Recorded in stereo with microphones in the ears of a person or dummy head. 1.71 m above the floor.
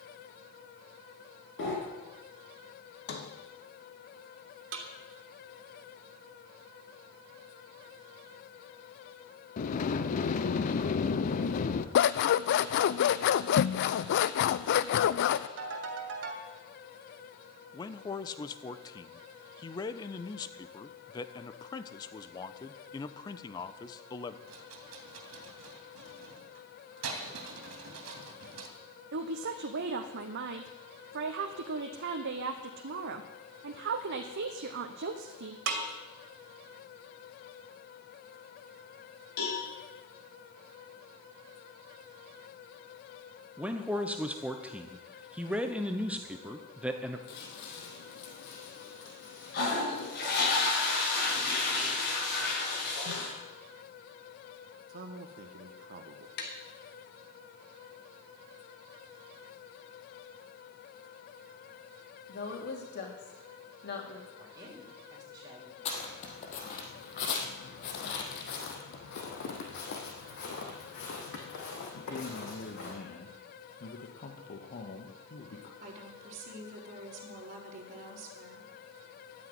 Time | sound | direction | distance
1.6 | breathing | 70° left (ahead or behind) | 4.5 m
3.1 | a sliding door | 50° left (ahead or behind) | 1.3 m
4.7 | a snare drum | 65° right (ahead or behind) | 2.5 m
9.6 | a sliding door | 50° left (ahead or behind) | 0.8 m
11.9 | scissors | 55° left (ahead or behind) | 0.6 m
15.6 | a ringtone | 70° right (ahead or behind) | 3 m
17.7 | a man speaking | 30° left (ahead or behind) | 0.9 m
24.5 | a rattle | 85° right | 2.5 m
29.1 | a woman speaking | 65° right (ahead or behind) | 1.0 m
35.7 | a snare drum | 65° right (ahead or behind) | 2.5 m
39.4 | a cowbell | 65° left (ahead or behind) | 4.5 m
43.6 | a man speaking | 5° right (ahead or behind) | 0.9 m
47.3 | footsteps | 55° left (ahead or behind) | 3 m
49.5 | a toilet flushing | 60° left (ahead or behind) | 7.5 m
54.9 | a man speaking | 50° right (ahead or behind) | 1.0 m
56.4 | tapping | 50° left (ahead or behind) | 2 m
62.3 | a woman speaking | 50° left (ahead or behind) | 3.5 m
64.3 | a man speaking | 15° right (ahead or behind) | 5 m
65.8 | footsteps | 40° left (ahead or behind) | 2.5 m
71.9 | a man speaking | 55° left (ahead or behind) | 1.8 m
75.8 | a woman speaking | 40° right (ahead or behind) | 4.5 m